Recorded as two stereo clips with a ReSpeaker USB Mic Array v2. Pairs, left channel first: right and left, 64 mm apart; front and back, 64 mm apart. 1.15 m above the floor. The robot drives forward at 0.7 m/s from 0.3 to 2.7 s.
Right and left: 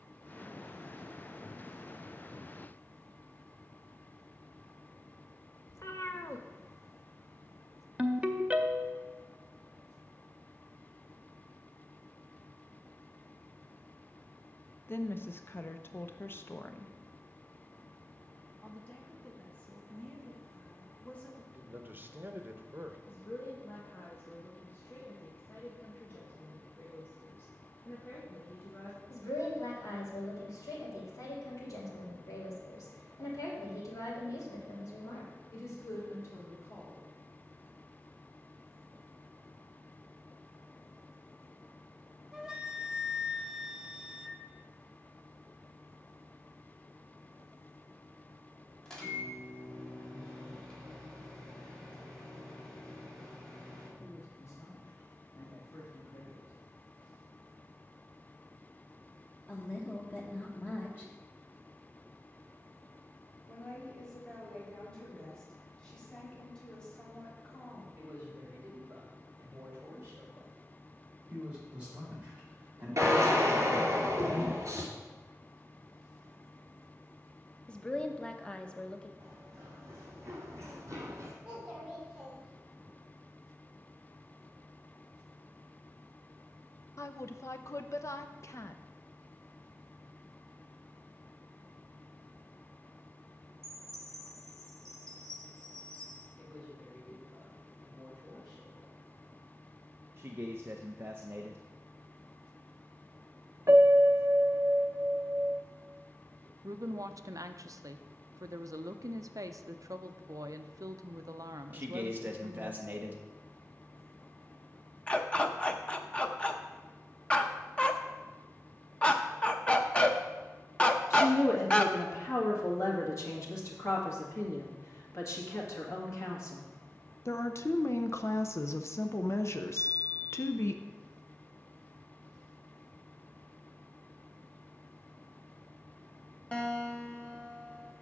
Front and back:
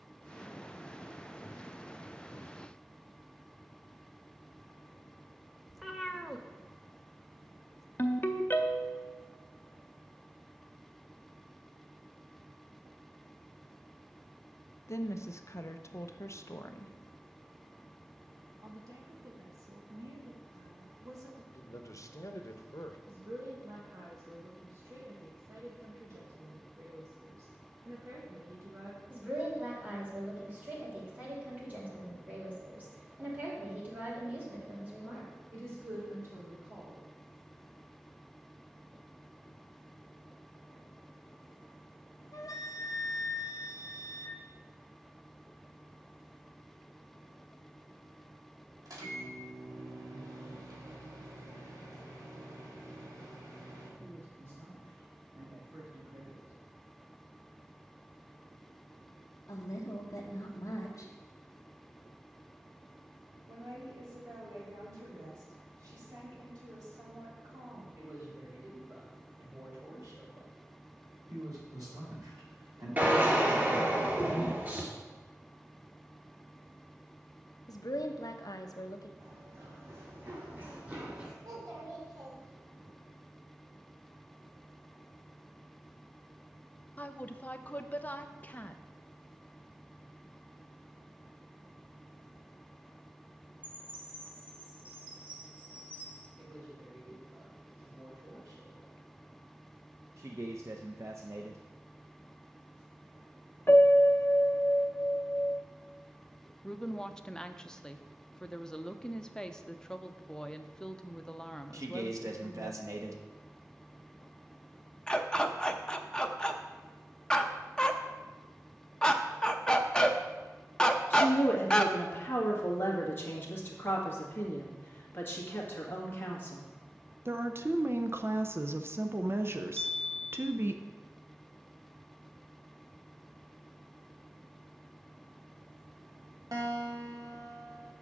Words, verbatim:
Then Missus Cutter told her story. On the day of the wrestle, Amelia wasn't... I didn't understand it at first. His brilliant black eyes were looking straight at the excited country gentleman with gray whiskers. And apparently he derived... His brilliant black eyes were looking straight at the excited country gentleman with gray whiskers. And apparently he derived amusement from his remark. It is good until recalled. A little, but not much. When Lady Isabel lay down to rest, she sank into a somewhat calm. It was very uh, boyish of her. He was astonished and asked. His brilliant black eyes were looking. I would if I could, but I can't. She gazed at him, fascinated. Reuben watched him anxiously, for there was a look in his face that troubled the boy and filled him with alarm. She well gazed at him, fascinated. She knew it had taken a powerful lever to change Mister Cropper's opinion, but she kept her own counsel. There are two main classes of simple measures. To be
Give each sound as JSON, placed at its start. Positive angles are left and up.
{"t": 5.7, "sound": "a cat meowing", "azimuth_deg": -85, "distance_m": 0.6}
{"t": 8.0, "sound": "a ringtone", "azimuth_deg": 35, "distance_m": 0.7}
{"t": 14.9, "sound": "a woman speaking", "azimuth_deg": -40, "distance_m": 0.6}
{"t": 18.6, "sound": "a woman speaking", "azimuth_deg": -155, "distance_m": 1.3}
{"t": 21.5, "sound": "a man speaking", "azimuth_deg": 35, "distance_m": 0.7}
{"t": 23.1, "sound": "a woman speaking", "azimuth_deg": -140, "distance_m": 1.4}
{"t": 29.1, "sound": "a woman speaking", "azimuth_deg": -115, "distance_m": 3.0}
{"t": 35.5, "sound": "a woman speaking", "azimuth_deg": -135, "distance_m": 3.0}
{"t": 42.3, "sound": "a flute", "azimuth_deg": 10, "distance_m": 0.6}
{"t": 48.9, "sound": "a microwave", "azimuth_deg": -165, "distance_m": 2.0}
{"t": 54.0, "sound": "a man speaking", "azimuth_deg": -130, "distance_m": 1.7}
{"t": 59.5, "sound": "a woman speaking", "azimuth_deg": -30, "distance_m": 1.3}
{"t": 63.5, "sound": "a woman speaking", "azimuth_deg": -165, "distance_m": 3.5}
{"t": 68.0, "sound": "a man speaking", "azimuth_deg": 150, "distance_m": 4.5}
{"t": 71.3, "sound": "a man speaking", "azimuth_deg": 160, "distance_m": 4.0}
{"t": 73.0, "sound": "a drill", "azimuth_deg": 125, "distance_m": 2.5}
{"t": 77.7, "sound": "a woman speaking", "azimuth_deg": -15, "distance_m": 0.8}
{"t": 79.2, "sound": "running footsteps", "azimuth_deg": 140, "distance_m": 4.5}
{"t": 81.5, "sound": "a child speaking", "azimuth_deg": 165, "distance_m": 2.5}
{"t": 87.0, "sound": "a woman speaking", "azimuth_deg": -60, "distance_m": 0.6}
{"t": 93.6, "sound": "a chime", "azimuth_deg": 120, "distance_m": 1.2}
{"t": 96.4, "sound": "a man speaking", "azimuth_deg": 175, "distance_m": 4.0}
{"t": 100.2, "sound": "a man speaking", "azimuth_deg": 145, "distance_m": 0.5}
{"t": 103.7, "sound": "a piano", "azimuth_deg": 55, "distance_m": 0.5}
{"t": 106.6, "sound": "a woman speaking", "azimuth_deg": 80, "distance_m": 0.5}
{"t": 111.7, "sound": "a man speaking", "azimuth_deg": 150, "distance_m": 1.1}
{"t": 115.1, "sound": "a dog barking", "azimuth_deg": -55, "distance_m": 0.6}
{"t": 121.1, "sound": "a woman speaking", "azimuth_deg": -55, "distance_m": 1.7}
{"t": 127.2, "sound": "a woman speaking", "azimuth_deg": -130, "distance_m": 0.5}
{"t": 129.8, "sound": "a chime", "azimuth_deg": -70, "distance_m": 1.2}
{"t": 136.5, "sound": "a guitar", "azimuth_deg": -160, "distance_m": 1.3}